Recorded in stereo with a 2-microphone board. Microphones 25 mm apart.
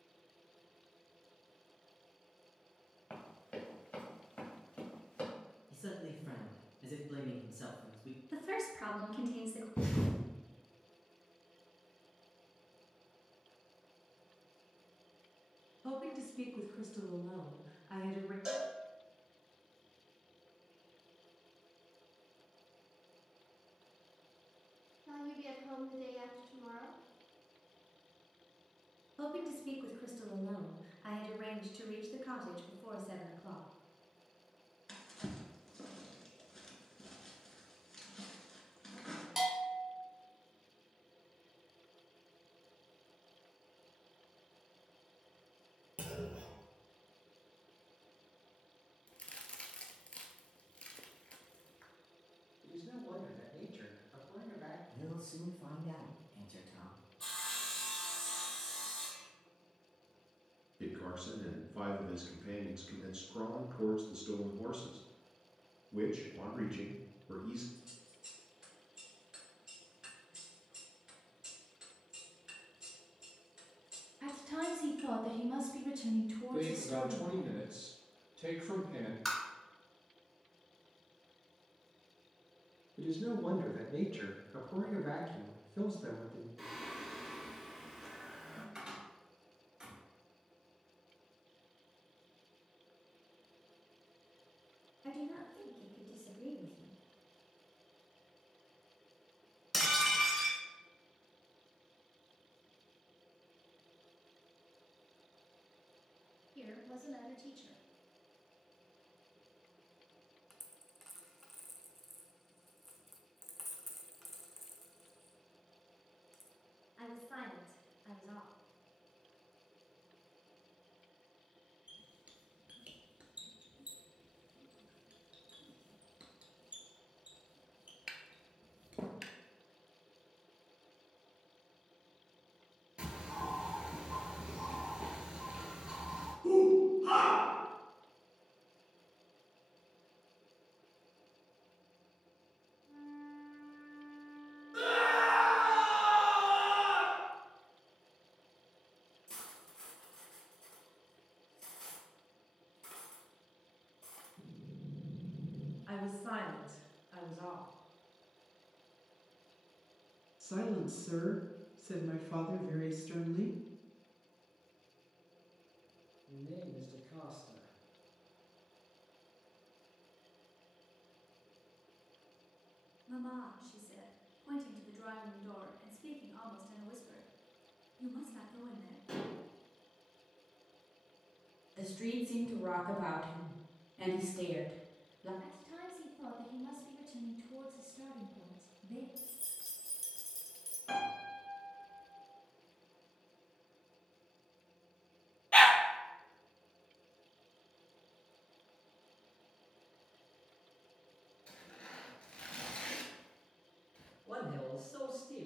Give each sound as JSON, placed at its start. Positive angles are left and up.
{"t": 3.1, "sound": "running footsteps", "side_deg": 75, "distance_m": 1.7}
{"t": 5.7, "sound": "a man speaking", "side_deg": 5, "distance_m": 1.1}
{"t": 8.3, "sound": "a woman speaking", "side_deg": -5, "distance_m": 1.2}
{"t": 9.8, "sound": "a thud", "side_deg": 90, "distance_m": 1.5}
{"t": 15.8, "sound": "a woman speaking", "side_deg": -20, "distance_m": 1.3}
{"t": 18.4, "sound": "a cowbell", "side_deg": -30, "distance_m": 1.6}
{"t": 25.1, "sound": "a woman speaking", "side_deg": -25, "distance_m": 1.9}
{"t": 29.2, "sound": "a woman speaking", "side_deg": -5, "distance_m": 1.0}
{"t": 34.9, "sound": "a drawer", "side_deg": 10, "distance_m": 1.0}
{"t": 39.4, "sound": "a bell", "side_deg": -15, "distance_m": 1.4}
{"t": 46.0, "sound": "a clunk", "side_deg": -55, "distance_m": 0.8}
{"t": 49.1, "sound": "a crack", "side_deg": 65, "distance_m": 0.6}
{"t": 52.6, "sound": "a man speaking", "side_deg": -40, "distance_m": 2.0}
{"t": 54.9, "sound": "a man speaking", "side_deg": 45, "distance_m": 1.9}
{"t": 57.2, "sound": "sawing", "side_deg": 15, "distance_m": 0.7}
{"t": 60.8, "sound": "a man speaking", "side_deg": -25, "distance_m": 1.2}
{"t": 67.8, "sound": "scissors", "side_deg": -25, "distance_m": 2.0}
{"t": 74.2, "sound": "a woman speaking", "side_deg": -35, "distance_m": 1.5}
{"t": 76.5, "sound": "a man speaking", "side_deg": -40, "distance_m": 1.5}
{"t": 79.2, "sound": "tapping", "side_deg": 20, "distance_m": 1.8}
{"t": 83.0, "sound": "a man speaking", "side_deg": 20, "distance_m": 1.1}
{"t": 86.6, "sound": "singing", "side_deg": -5, "distance_m": 1.5}
{"t": 88.8, "sound": "a cupboard door", "side_deg": -30, "distance_m": 1.6}
{"t": 95.0, "sound": "a woman speaking", "side_deg": 25, "distance_m": 1.9}
{"t": 99.7, "sound": "dishes clattering", "side_deg": 0, "distance_m": 0.7}
{"t": 106.5, "sound": "a woman speaking", "side_deg": 15, "distance_m": 1.6}
{"t": 110.5, "sound": "a dropped coin", "side_deg": -5, "distance_m": 0.6}
{"t": 117.0, "sound": "a woman speaking", "side_deg": 10, "distance_m": 1.3}
{"t": 121.9, "sound": "a squeak", "side_deg": -55, "distance_m": 0.7}
{"t": 128.1, "sound": "tapping", "side_deg": -20, "distance_m": 0.5}
{"t": 133.0, "sound": "a bird", "side_deg": -45, "distance_m": 0.8}
{"t": 136.4, "sound": "a shout", "side_deg": 20, "distance_m": 1.4}
{"t": 142.8, "sound": "a flute", "side_deg": -35, "distance_m": 1.7}
{"t": 144.7, "sound": "a scream", "side_deg": -25, "distance_m": 1.5}
{"t": 149.3, "sound": "cutlery clinking", "side_deg": 20, "distance_m": 1.3}
{"t": 154.4, "sound": "breathing", "side_deg": 15, "distance_m": 0.6}
{"t": 155.9, "sound": "a woman speaking", "side_deg": -15, "distance_m": 1.2}
{"t": 160.4, "sound": "a woman speaking", "side_deg": -15, "distance_m": 1.1}
{"t": 166.3, "sound": "a man speaking", "side_deg": -40, "distance_m": 1.7}
{"t": 173.1, "sound": "a woman speaking", "side_deg": -5, "distance_m": 1.4}
{"t": 179.1, "sound": "dishes clattering", "side_deg": 20, "distance_m": 0.9}
{"t": 181.8, "sound": "a woman speaking", "side_deg": -20, "distance_m": 1.9}
{"t": 185.4, "sound": "a woman speaking", "side_deg": -35, "distance_m": 1.7}
{"t": 189.2, "sound": "keys jangling", "side_deg": -5, "distance_m": 1.1}
{"t": 190.9, "sound": "a piano", "side_deg": 5, "distance_m": 1.5}
{"t": 195.5, "sound": "a dog barking", "side_deg": 60, "distance_m": 0.8}
{"t": 201.5, "sound": "tearing paper", "side_deg": 50, "distance_m": 0.8}
{"t": 204.3, "sound": "a man speaking", "side_deg": 30, "distance_m": 1.3}